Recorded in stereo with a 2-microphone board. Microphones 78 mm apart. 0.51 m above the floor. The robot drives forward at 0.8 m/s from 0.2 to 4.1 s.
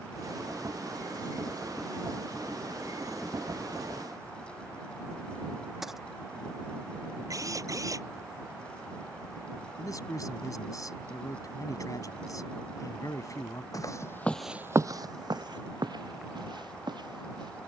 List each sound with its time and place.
5.8 s a dropped coin: 5° right (ahead or behind)
7.3 s a drill: 50° right (ahead or behind)
9.8 s a man speaking: 50° left (ahead or behind)
13.7 s footsteps: 55° left (ahead or behind); by 17.5 s 80° right